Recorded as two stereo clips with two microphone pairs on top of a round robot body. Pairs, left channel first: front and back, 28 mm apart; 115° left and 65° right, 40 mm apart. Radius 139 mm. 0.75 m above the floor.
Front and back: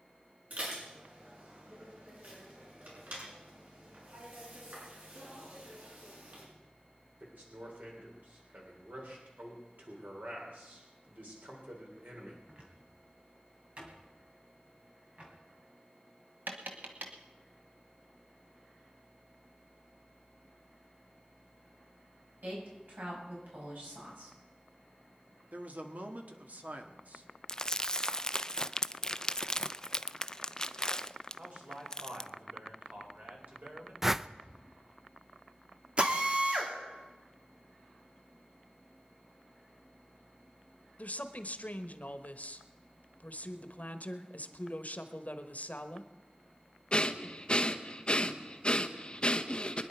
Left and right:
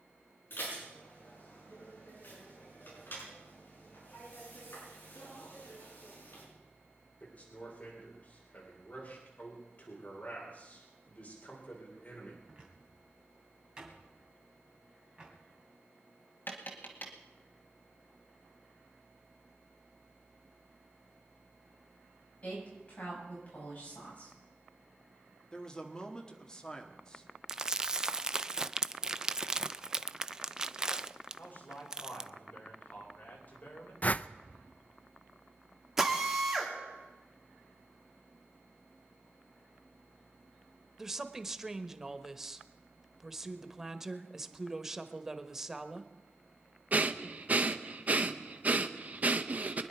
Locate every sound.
0.5 s dishes clattering: 160° left, 7 m
7.2 s a man speaking: 175° left, 3.5 m
12.5 s a cupboard door: 135° right, 2.5 m
16.5 s tapping: 155° left, 1.0 m
22.4 s a woman speaking: 175° left, 7.5 m
25.5 s a man speaking: 170° right, 1.8 m
27.5 s crumpling: 50° right, 0.6 m
31.4 s a man speaking: 170° left, 4.5 m
34.0 s a whoosh: 120° left, 0.6 m
36.0 s a drill: 140° right, 2.5 m
41.0 s a woman speaking: 10° left, 1.3 m
46.9 s breathing: 50° right, 1.1 m